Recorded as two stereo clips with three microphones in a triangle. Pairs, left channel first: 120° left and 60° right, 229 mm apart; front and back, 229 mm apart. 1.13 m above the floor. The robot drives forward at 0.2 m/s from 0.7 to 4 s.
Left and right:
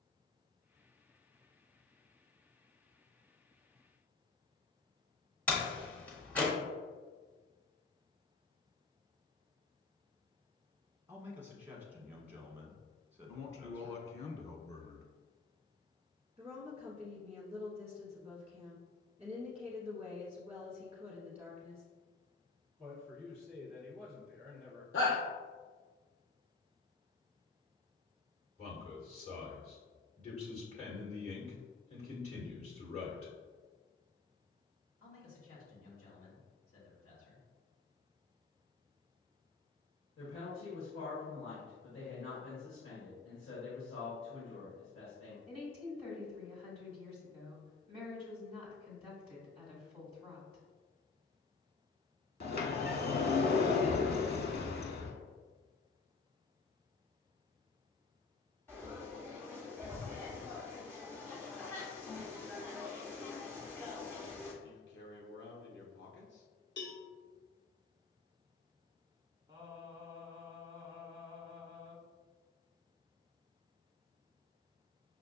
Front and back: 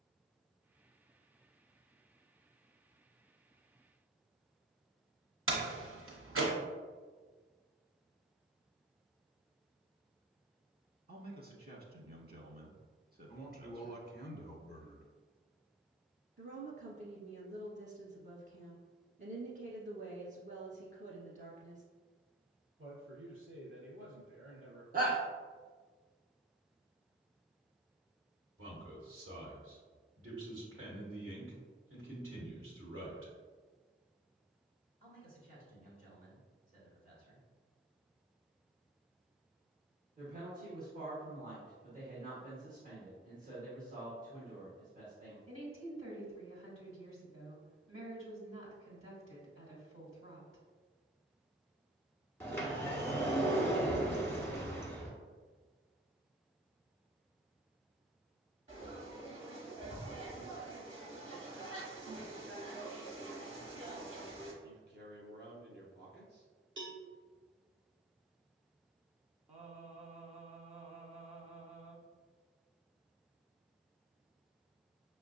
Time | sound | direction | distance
5.5 | a door slam | 160° right | 0.9 m
11.1 | a man speaking | 140° right | 1.0 m
13.3 | a man speaking | 65° left | 0.6 m
16.4 | a woman speaking | 140° right | 1.0 m
22.8 | a man speaking | 150° right | 0.8 m
24.9 | a shout | 135° left | 0.6 m
28.6 | a man speaking | 175° left | 1.5 m
35.0 | a man speaking | 130° left | 1.8 m
40.2 | a woman speaking | 130° left | 1.1 m
45.5 | a woman speaking | straight behind | 1.6 m
52.4 | a sliding door | 80° left | 0.7 m
58.7 | frying | 160° right | 1.2 m
64.6 | a man speaking | 150° left | 0.6 m
66.8 | a cowbell | 155° left | 0.6 m
69.5 | singing | 125° right | 0.6 m